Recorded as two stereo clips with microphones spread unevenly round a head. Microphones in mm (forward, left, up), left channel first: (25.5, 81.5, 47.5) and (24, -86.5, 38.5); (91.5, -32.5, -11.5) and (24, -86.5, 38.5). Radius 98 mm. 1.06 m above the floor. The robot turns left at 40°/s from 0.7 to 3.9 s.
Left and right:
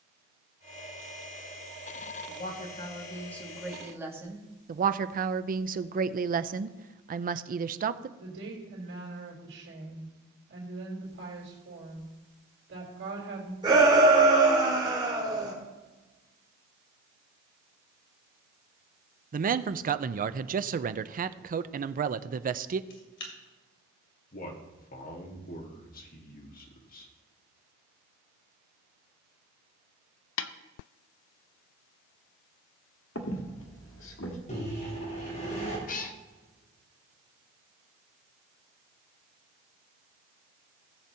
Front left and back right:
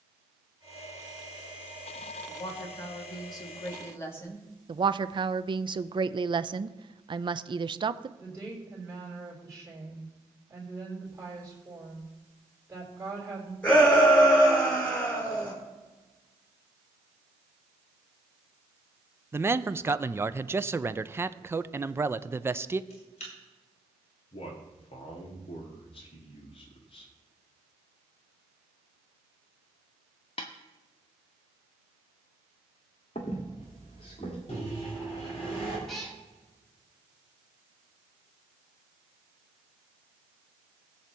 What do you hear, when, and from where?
2.3 s a woman speaking: 50° left, 2 m; by 4.5 s 15° right, 2 m
4.7 s a woman speaking: 90° right, 0.6 m
8.2 s a woman speaking: 80° right, 3.5 m
13.6 s a shout: 25° right, 5 m
19.3 s a man speaking: 60° right, 0.6 m
22.9 s a camera shutter: 75° left, 2 m
24.3 s a man speaking: 55° left, 1.7 m
30.4 s a snare drum: 100° left, 0.6 m
33.1 s a squeak: 100° left, 1.3 m
34.5 s a microwave: 45° left, 5 m
35.9 s a cat meowing: 135° left, 0.6 m